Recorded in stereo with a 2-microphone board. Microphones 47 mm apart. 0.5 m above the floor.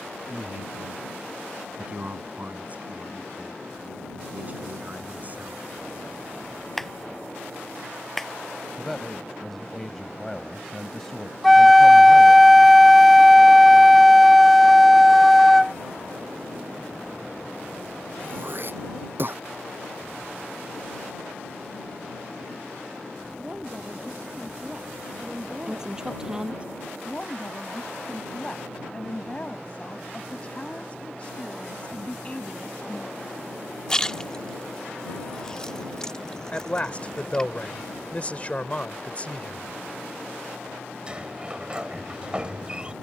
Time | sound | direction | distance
0.3 | a man speaking | 30° right (ahead or behind) | ?
6.8 | a clap | 5° left (ahead or behind) | ?
8.8 | a man speaking | 10° left (ahead or behind) | ?
11.4 | a flute | centre (ahead or behind) | ?
18.2 | throat clearing | 50° right (ahead or behind) | ?
23.4 | a woman speaking | 25° right (ahead or behind) | ?
25.7 | a woman speaking | 10° right (ahead or behind) | ?
27.1 | a woman speaking | 30° left (ahead or behind) | ?
33.9 | a splash | 15° left (ahead or behind) | ?
36.5 | a man speaking | 30° left (ahead or behind) | ?
41.1 | a sliding door | 20° right (ahead or behind) | ?